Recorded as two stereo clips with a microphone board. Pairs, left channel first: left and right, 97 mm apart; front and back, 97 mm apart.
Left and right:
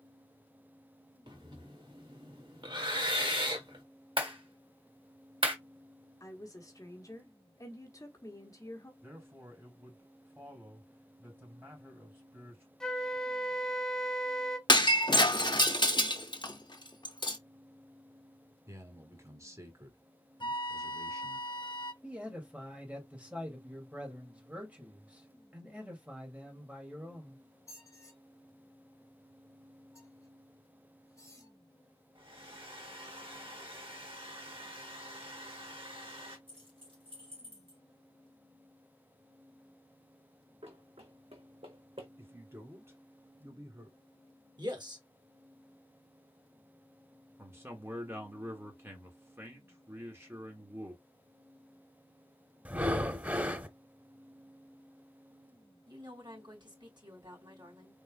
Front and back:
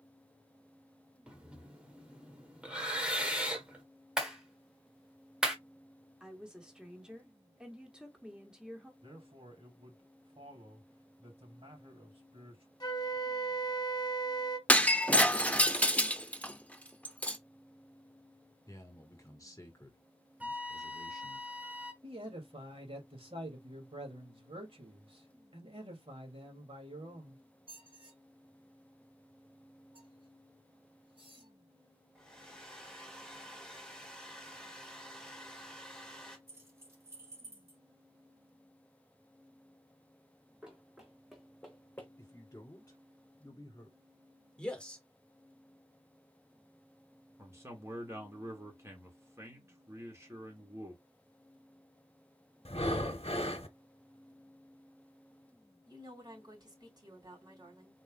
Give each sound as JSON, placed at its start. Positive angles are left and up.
{"t": 1.3, "sound": "breathing", "azimuth_deg": -105, "distance_m": 1.7}
{"t": 4.2, "sound": "a clap", "azimuth_deg": -100, "distance_m": 1.5}
{"t": 6.2, "sound": "a woman speaking", "azimuth_deg": 105, "distance_m": 1.2}
{"t": 9.0, "sound": "a man speaking", "azimuth_deg": -160, "distance_m": 3.0}
{"t": 12.8, "sound": "a flute", "azimuth_deg": 10, "distance_m": 1.0}
{"t": 14.7, "sound": "breaking glass", "azimuth_deg": 70, "distance_m": 0.7}
{"t": 18.7, "sound": "a man speaking", "azimuth_deg": -45, "distance_m": 1.4}
{"t": 20.4, "sound": "a flute", "azimuth_deg": 105, "distance_m": 0.7}
{"t": 22.0, "sound": "a man speaking", "azimuth_deg": -165, "distance_m": 2.0}
{"t": 27.7, "sound": "a squeak", "azimuth_deg": 145, "distance_m": 1.4}
{"t": 32.1, "sound": "a hair dryer", "azimuth_deg": -85, "distance_m": 1.6}
{"t": 36.5, "sound": "keys jangling", "azimuth_deg": -120, "distance_m": 2.5}
{"t": 40.6, "sound": "running footsteps", "azimuth_deg": -100, "distance_m": 2.0}
{"t": 42.2, "sound": "a man speaking", "azimuth_deg": -45, "distance_m": 1.7}
{"t": 44.6, "sound": "a man speaking", "azimuth_deg": -75, "distance_m": 1.3}
{"t": 47.4, "sound": "a man speaking", "azimuth_deg": -140, "distance_m": 1.5}
{"t": 52.6, "sound": "breathing", "azimuth_deg": -15, "distance_m": 0.8}
{"t": 55.9, "sound": "a woman speaking", "azimuth_deg": -135, "distance_m": 3.5}